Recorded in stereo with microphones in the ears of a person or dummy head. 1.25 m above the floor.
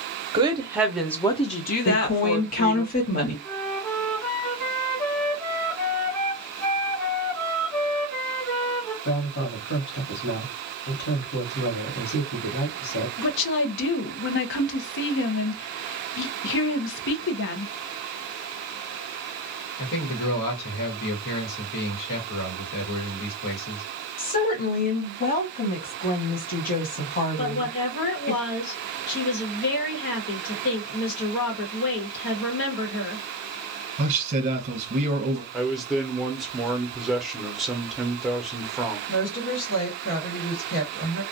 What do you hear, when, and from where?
0.3 s a woman speaking: 30° right (ahead or behind), 0.7 m; by 2.9 s 75° left (ahead or behind), 0.9 m
1.9 s a woman speaking: 45° left (ahead or behind), 0.8 m
3.4 s a flute: 5° left (ahead or behind), 0.6 m
9.1 s a woman speaking: 60° left (ahead or behind), 1.0 m
13.2 s a woman speaking: 60° left (ahead or behind), 0.5 m
19.8 s a man speaking: 55° left (ahead or behind), 1.1 m
24.2 s a woman speaking: 40° left (ahead or behind), 0.9 m
27.4 s a woman speaking: 60° left (ahead or behind), 1.0 m
34.0 s a man speaking: 40° right (ahead or behind), 1.1 m
35.5 s a man speaking: centre (ahead or behind), 0.7 m
39.1 s a woman speaking: 70° left (ahead or behind), 1.2 m